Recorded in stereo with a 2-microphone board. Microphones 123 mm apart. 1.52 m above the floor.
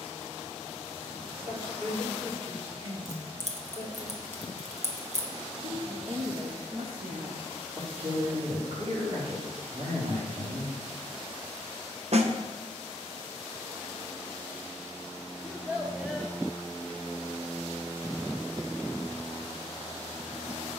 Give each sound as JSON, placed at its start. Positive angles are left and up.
{"t": 1.4, "sound": "a woman speaking", "side_deg": -75, "distance_m": 4.5}
{"t": 3.0, "sound": "keys jangling", "side_deg": -65, "distance_m": 1.1}
{"t": 5.6, "sound": "a woman speaking", "side_deg": -55, "distance_m": 1.0}
{"t": 7.8, "sound": "a man speaking", "side_deg": -65, "distance_m": 4.0}
{"t": 12.1, "sound": "a snare drum", "side_deg": -60, "distance_m": 0.8}
{"t": 15.4, "sound": "a child speaking", "side_deg": -10, "distance_m": 0.9}